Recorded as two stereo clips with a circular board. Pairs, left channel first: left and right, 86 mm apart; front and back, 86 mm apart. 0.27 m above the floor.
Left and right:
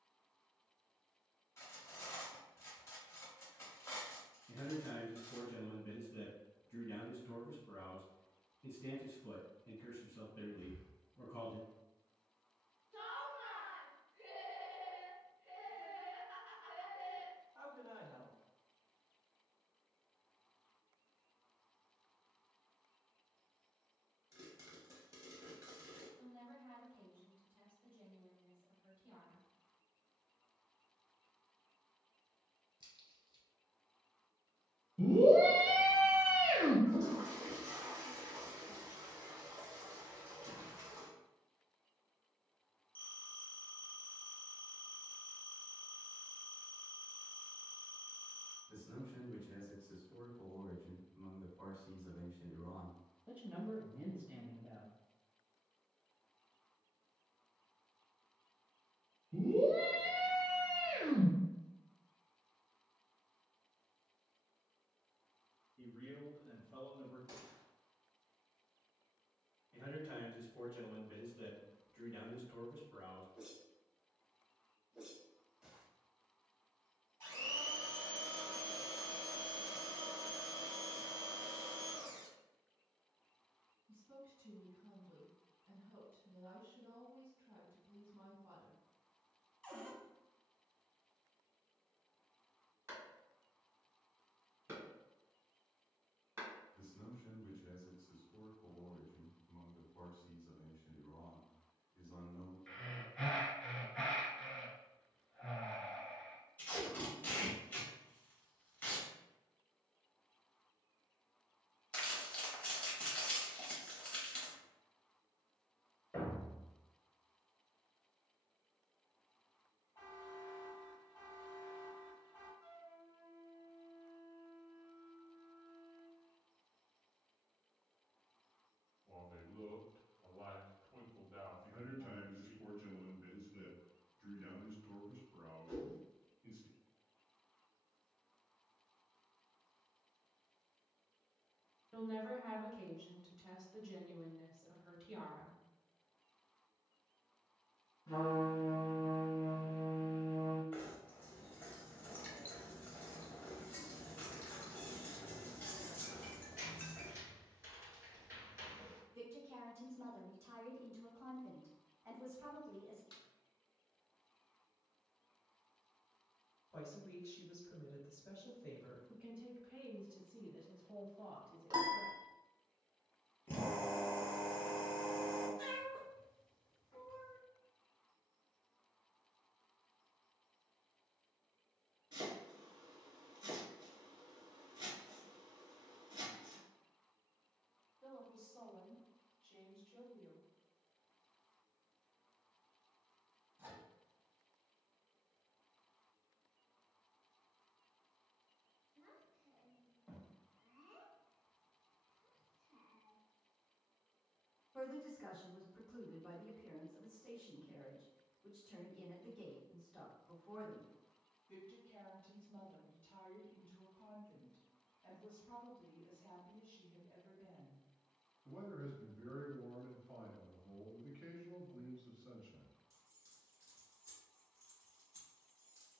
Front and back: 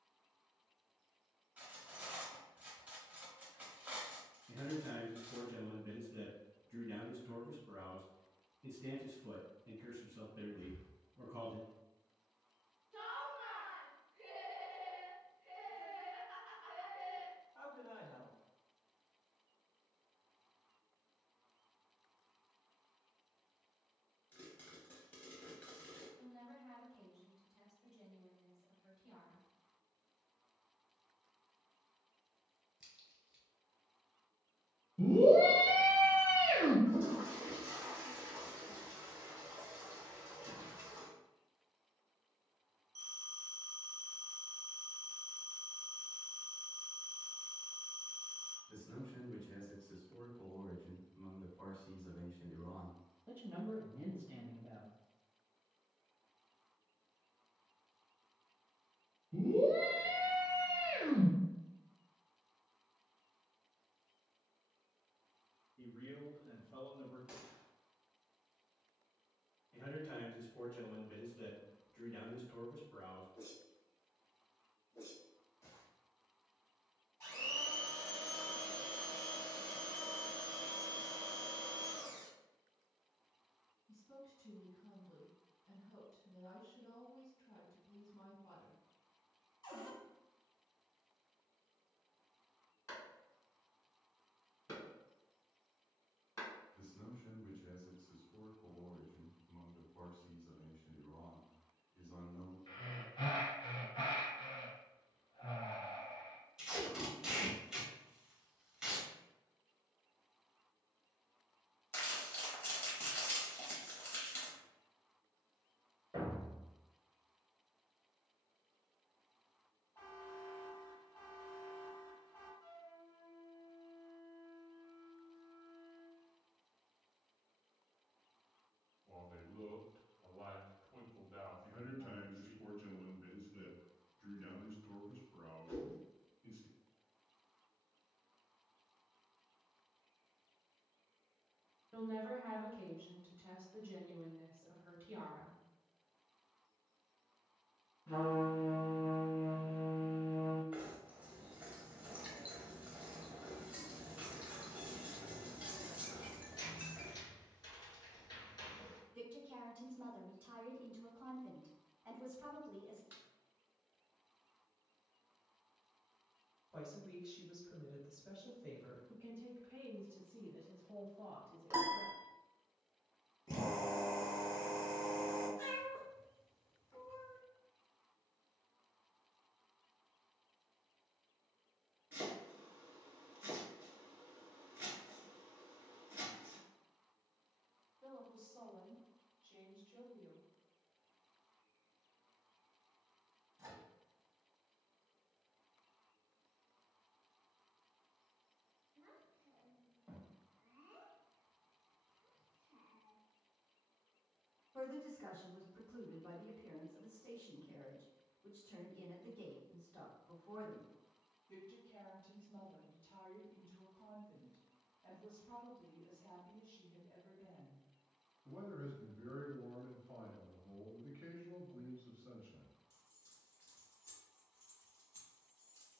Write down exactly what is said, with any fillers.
A hundred times the poor gentleman bit his lip, drew down his dwarfish brows, and stamped his foot, and cursed himself bitterly, or called him Toad! How can I help? You'll never have occasion to test the genuineness of her tiara. Assumption, which has its historical origin among the Parsis of ancient Iran. Such a number of men standing about. He reeled and fell on the brink. A hundred times this poor gentleman bit his lip, drew down his dwarfish brows. He spoke to me humbly, and hoped that I should always try to please my father. Assumption, which has its historical origin among the Parsis of ancient Iran, is unknown. While they looked, a light twinkled out. A hundred times this poor gentleman bit his lip, drew down his dwarfish brows, and st- You'll never have occasion to test the genuineness of her tiara. Victor Carrington's mother retired into a convent and was probably as... Twice a week she was permitted the special favor who can take pains to see that his whole thought is expressed. Philip was sullen, James jovial. Further discussion was precluded by the appearance of a station carriage, which turned in at the gate and stopped before them. Victor Carrington's mother retired into a convent and was probably as happy as she had ever been. The weather has been very warm and fine on the whole, with occasional gleams of sunshine.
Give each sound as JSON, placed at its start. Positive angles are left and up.
{"t": 1.6, "sound": "cutlery clinking", "azimuth_deg": 120, "distance_m": 0.9}
{"t": 4.5, "sound": "a man speaking", "azimuth_deg": 140, "distance_m": 1.7}
{"t": 10.6, "sound": "breathing", "azimuth_deg": -35, "distance_m": 1.5}
{"t": 12.9, "sound": "laughter", "azimuth_deg": -125, "distance_m": 1.4}
{"t": 17.6, "sound": "a man speaking", "azimuth_deg": -55, "distance_m": 1.8}
{"t": 24.3, "sound": "a pop", "azimuth_deg": -60, "distance_m": 0.7}
{"t": 26.2, "sound": "a woman speaking", "azimuth_deg": -105, "distance_m": 1.0}
{"t": 32.8, "sound": "a crack", "azimuth_deg": -100, "distance_m": 1.3}
{"t": 35.0, "sound": "a scream", "azimuth_deg": -30, "distance_m": 1.1}
{"t": 36.9, "sound": "a toilet flushing", "azimuth_deg": -125, "distance_m": 1.1}
{"t": 43.0, "sound": "a phone ringing", "azimuth_deg": 145, "distance_m": 1.4}
{"t": 48.7, "sound": "a man speaking", "azimuth_deg": -55, "distance_m": 1.7}
{"t": 53.3, "sound": "a man speaking", "azimuth_deg": -140, "distance_m": 1.1}
{"t": 59.3, "sound": "a scream", "azimuth_deg": -165, "distance_m": 1.3}
{"t": 65.8, "sound": "a man speaking", "azimuth_deg": 40, "distance_m": 1.0}
{"t": 67.3, "sound": "a gunshot", "azimuth_deg": -105, "distance_m": 0.8}
{"t": 69.7, "sound": "a man speaking", "azimuth_deg": -60, "distance_m": 1.7}
{"t": 73.3, "sound": "a whoosh", "azimuth_deg": -10, "distance_m": 0.6}
{"t": 77.2, "sound": "a blender", "azimuth_deg": 45, "distance_m": 1.4}
{"t": 83.9, "sound": "a woman speaking", "azimuth_deg": -30, "distance_m": 1.7}
{"t": 89.6, "sound": "a cupboard door", "azimuth_deg": 15, "distance_m": 0.7}
{"t": 92.9, "sound": "a clap", "azimuth_deg": -45, "distance_m": 1.8}
{"t": 96.7, "sound": "a man speaking", "azimuth_deg": 55, "distance_m": 1.5}
{"t": 102.7, "sound": "breathing", "azimuth_deg": 10, "distance_m": 0.5}
{"t": 106.6, "sound": "tape being pulled", "azimuth_deg": 110, "distance_m": 0.7}
{"t": 111.9, "sound": "crumpling", "azimuth_deg": 30, "distance_m": 0.9}
{"t": 116.1, "sound": "a thud", "azimuth_deg": 145, "distance_m": 0.9}
{"t": 120.0, "sound": "a buzzer", "azimuth_deg": 50, "distance_m": 1.4}
{"t": 122.6, "sound": "a flute", "azimuth_deg": -40, "distance_m": 1.7}
{"t": 129.1, "sound": "a man speaking", "azimuth_deg": -95, "distance_m": 1.2}
{"t": 131.6, "sound": "a man speaking", "azimuth_deg": -55, "distance_m": 1.9}
{"t": 135.7, "sound": "a whoosh", "azimuth_deg": 30, "distance_m": 1.6}
{"t": 141.9, "sound": "a woman speaking", "azimuth_deg": -170, "distance_m": 0.9}
{"t": 148.1, "sound": "a trumpet", "azimuth_deg": 50, "distance_m": 1.6}
{"t": 150.7, "sound": "knocking", "azimuth_deg": 130, "distance_m": 0.6}
{"t": 156.1, "sound": "a squeak", "azimuth_deg": -35, "distance_m": 1.0}
{"t": 159.2, "sound": "a woman speaking", "azimuth_deg": -120, "distance_m": 1.3}
{"t": 163.1, "sound": "a snare drum", "azimuth_deg": 115, "distance_m": 0.5}
{"t": 166.7, "sound": "a woman speaking", "azimuth_deg": 105, "distance_m": 1.2}
{"t": 169.1, "sound": "a woman speaking", "azimuth_deg": -155, "distance_m": 1.2}
{"t": 171.7, "sound": "a piano", "azimuth_deg": -125, "distance_m": 0.5}
{"t": 173.5, "sound": "a drill", "azimuth_deg": 30, "distance_m": 1.1}
{"t": 175.6, "sound": "a cat meowing", "azimuth_deg": 60, "distance_m": 1.0}
{"t": 182.1, "sound": "chopping", "azimuth_deg": -115, "distance_m": 1.0}
{"t": 188.0, "sound": "a woman speaking", "azimuth_deg": 150, "distance_m": 1.0}
{"t": 193.6, "sound": "a microwave", "azimuth_deg": -140, "distance_m": 1.1}
{"t": 199.0, "sound": "a child speaking", "azimuth_deg": 170, "distance_m": 0.6}
{"t": 204.7, "sound": "a woman speaking", "azimuth_deg": -5, "distance_m": 1.6}
{"t": 211.5, "sound": "a woman speaking", "azimuth_deg": 35, "distance_m": 1.1}
{"t": 218.4, "sound": "a man speaking", "azimuth_deg": -160, "distance_m": 1.3}
{"t": 222.9, "sound": "keys jangling", "azimuth_deg": -45, "distance_m": 1.0}